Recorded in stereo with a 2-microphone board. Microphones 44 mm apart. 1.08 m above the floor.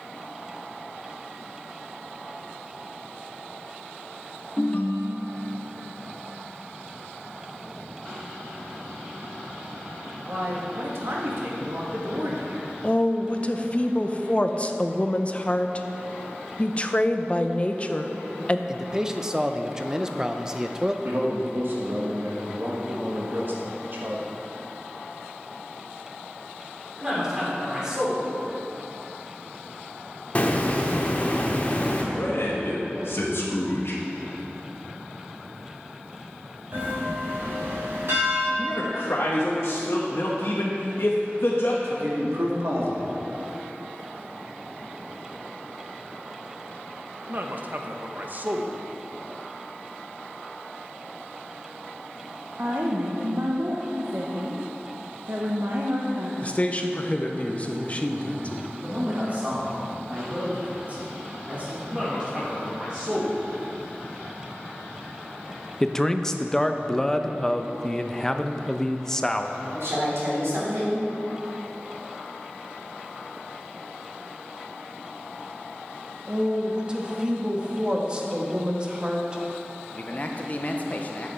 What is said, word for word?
Why, what a time you've taken to lock the door here. Oh, what a feeble fort's a woman's heart, betrayed by nature. And if the patient solving of tremendous problems he had toiled and I must have my soul. Red, said Scrooge. He never cried over spilt milk, even if the judge didn't prove positive. And I must have that on my soul. I make my will, said he. That when my heart has... The state should prohibit use of machine guns. The moment I saw him, I will do it. And I must have that on my soul. It drinks the dark blood of the inhabitant elite South. Shall I tell you something? Oh, what a feeble fort's a woman's heart. We've enacted the Emancipation Act.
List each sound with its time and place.
4.6 s a ringtone: 40° left (ahead or behind), 0.8 m
10.2 s a man speaking: 60° right (ahead or behind), 1.8 m
12.8 s a woman speaking: 30° left (ahead or behind), 0.5 m
18.7 s a man speaking: 15° right (ahead or behind), 0.6 m
21.0 s a man speaking: 50° right (ahead or behind), 1.7 m
27.0 s a man speaking: 15° right (ahead or behind), 3.5 m
30.4 s a hiss: 35° left (ahead or behind), 1.2 m
32.1 s a man speaking: 70° left (ahead or behind), 1.8 m
36.7 s a bell: 60° right (ahead or behind), 3 m
38.6 s a man speaking: 70° left (ahead or behind), 1.0 m
41.8 s a man speaking: 80° right, 1.9 m
47.3 s a man speaking: 45° right (ahead or behind), 0.8 m
52.6 s a woman speaking: 55° right (ahead or behind), 0.9 m
56.4 s a man speaking: 35° left (ahead or behind), 0.8 m
58.8 s a man speaking: 35° right (ahead or behind), 3.5 m
61.9 s a man speaking: 25° right (ahead or behind), 1.5 m
65.8 s a man speaking: 10° left (ahead or behind), 0.5 m
69.7 s a woman speaking: 75° right (ahead or behind), 3.5 m
76.3 s a woman speaking: 20° right (ahead or behind), 1.2 m
79.9 s a man speaking: 40° left (ahead or behind), 0.8 m